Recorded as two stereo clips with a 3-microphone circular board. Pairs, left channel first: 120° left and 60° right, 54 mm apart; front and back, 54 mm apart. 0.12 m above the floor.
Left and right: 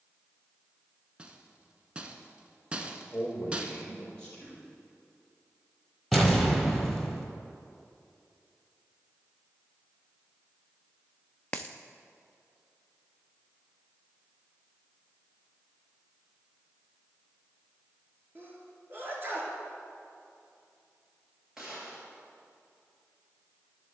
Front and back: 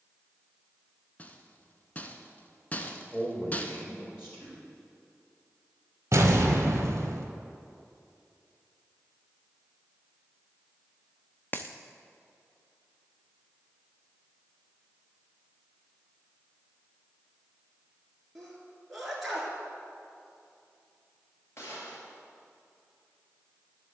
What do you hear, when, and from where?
1.2 s a rattle: 10° right, 0.6 m
3.1 s a man speaking: 45° left, 3.5 m
6.1 s an explosion: 145° right, 1.1 m
11.5 s a dropped coin: 55° left, 0.5 m
18.4 s a sneeze: 90° right, 2.0 m
21.6 s a gunshot: 20° left, 2 m